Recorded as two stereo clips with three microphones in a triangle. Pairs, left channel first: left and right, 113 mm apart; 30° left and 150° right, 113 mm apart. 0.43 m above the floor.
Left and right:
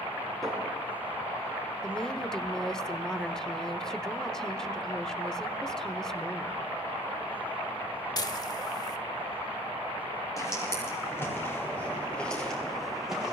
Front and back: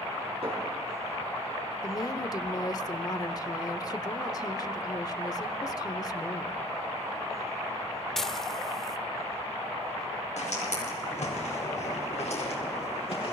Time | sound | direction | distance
0.4 | a clink | straight behind | 4.5 m
1.8 | a woman speaking | 10° left | 0.9 m
8.2 | dishes clattering | 115° left | 0.8 m
10.4 | footsteps | 30° left | 7.5 m